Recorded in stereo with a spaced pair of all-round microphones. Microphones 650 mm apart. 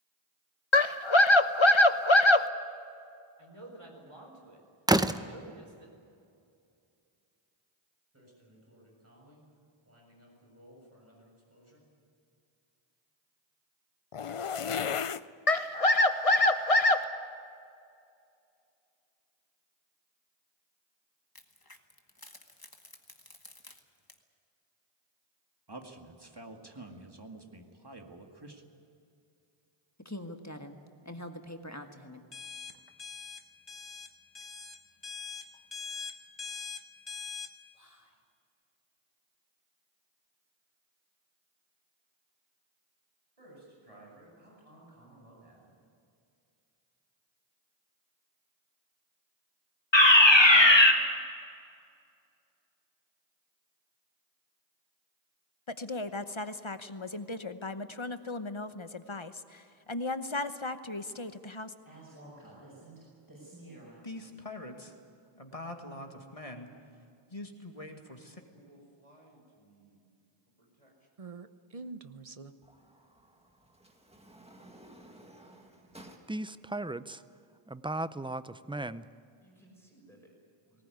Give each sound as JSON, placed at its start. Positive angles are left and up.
{"t": 0.7, "sound": "a scream", "side_deg": 50, "distance_m": 1.0}
{"t": 3.4, "sound": "a man speaking", "side_deg": -60, "distance_m": 4.5}
{"t": 4.9, "sound": "a door slam", "side_deg": -5, "distance_m": 0.5}
{"t": 8.1, "sound": "a man speaking", "side_deg": -25, "distance_m": 7.0}
{"t": 14.1, "sound": "a zipper", "side_deg": 60, "distance_m": 0.5}
{"t": 15.5, "sound": "a scream", "side_deg": 70, "distance_m": 1.3}
{"t": 21.4, "sound": "a crack", "side_deg": 35, "distance_m": 1.3}
{"t": 25.7, "sound": "a man speaking", "side_deg": -40, "distance_m": 2.0}
{"t": 30.0, "sound": "a woman speaking", "side_deg": 25, "distance_m": 1.5}
{"t": 32.3, "sound": "an alarm clock", "side_deg": 45, "distance_m": 1.1}
{"t": 37.7, "sound": "whispering", "side_deg": 85, "distance_m": 3.0}
{"t": 43.4, "sound": "a man speaking", "side_deg": -70, "distance_m": 8.5}
{"t": 49.9, "sound": "a fire alarm", "side_deg": 45, "distance_m": 1.5}
{"t": 55.7, "sound": "a woman speaking", "side_deg": 50, "distance_m": 1.0}
{"t": 61.9, "sound": "a woman speaking", "side_deg": -35, "distance_m": 6.0}
{"t": 64.0, "sound": "a man speaking", "side_deg": 70, "distance_m": 2.0}
{"t": 68.5, "sound": "a man speaking", "side_deg": -70, "distance_m": 5.5}
{"t": 71.2, "sound": "a woman speaking", "side_deg": -70, "distance_m": 1.0}
{"t": 72.6, "sound": "a sliding door", "side_deg": -10, "distance_m": 2.0}
{"t": 76.3, "sound": "a man speaking", "side_deg": -10, "distance_m": 0.5}
{"t": 79.4, "sound": "a man speaking", "side_deg": 5, "distance_m": 6.0}